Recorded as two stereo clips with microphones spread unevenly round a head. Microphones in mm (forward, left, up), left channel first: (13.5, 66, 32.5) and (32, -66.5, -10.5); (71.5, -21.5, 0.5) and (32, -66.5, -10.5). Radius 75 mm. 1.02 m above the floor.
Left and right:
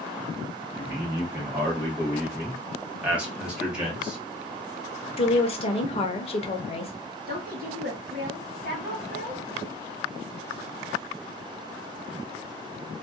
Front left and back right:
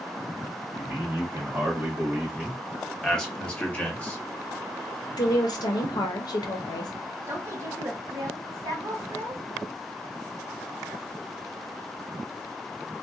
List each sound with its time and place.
0.7 s a man speaking: 145° right, 1.2 m; by 4.2 s 15° right, 1.3 m
5.2 s a woman speaking: 45° left, 0.7 m
7.3 s a woman speaking: 100° right, 1.5 m